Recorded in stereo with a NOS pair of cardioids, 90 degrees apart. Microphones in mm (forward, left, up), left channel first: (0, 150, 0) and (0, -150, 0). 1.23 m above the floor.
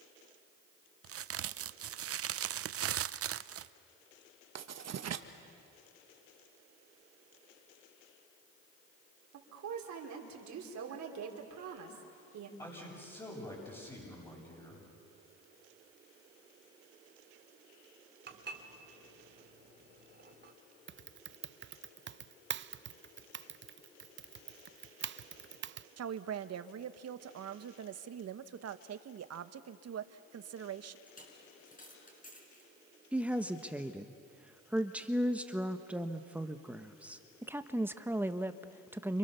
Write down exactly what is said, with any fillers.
Of course I meant to do so when I gave the promise. He and I should so like to see her, my dear. Shall we brand every appeal to arms within the city limits without taking the object into a consideration? She hesitated. Her tears dropped on the photographs. The captain's curly lip took a new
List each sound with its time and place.
1.0 s a crack: 50° right, 0.6 m
4.5 s writing: 60° right, 1.5 m
9.3 s a woman speaking: 65° right, 4.5 m
12.6 s a man speaking: 15° left, 8.5 m
18.3 s dishes clattering: 35° right, 2.5 m
20.9 s typing on a keyboard: 40° right, 0.6 m
26.0 s a woman speaking: 55° right, 1.3 m
31.1 s a dropped coin: 25° left, 6.5 m
33.1 s a woman speaking: 5° right, 1.3 m
37.4 s a woman speaking: 5° right, 1.2 m